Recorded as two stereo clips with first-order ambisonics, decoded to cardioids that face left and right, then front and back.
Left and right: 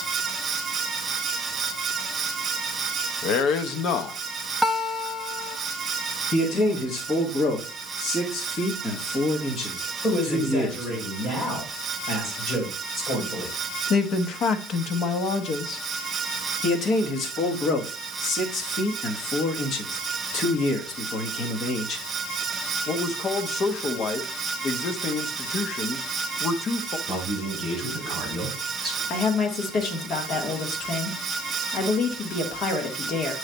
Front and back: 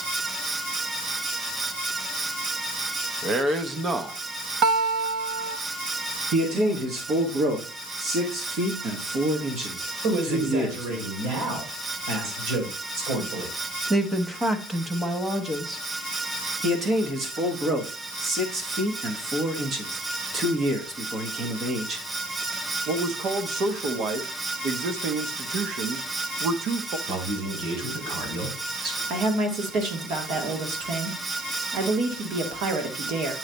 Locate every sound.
3.2 s a man speaking: 115° left, 0.7 m
4.6 s a guitar: 175° right, 0.7 m
6.3 s a man speaking: 160° left, 1.5 m
10.0 s a man speaking: 165° left, 3 m
13.9 s a woman speaking: 110° left, 0.8 m
16.6 s a man speaking: 135° left, 1.2 m
22.9 s a man speaking: 145° left, 0.8 m
27.1 s a man speaking: 150° right, 3.5 m
29.1 s a woman speaking: 145° left, 1.6 m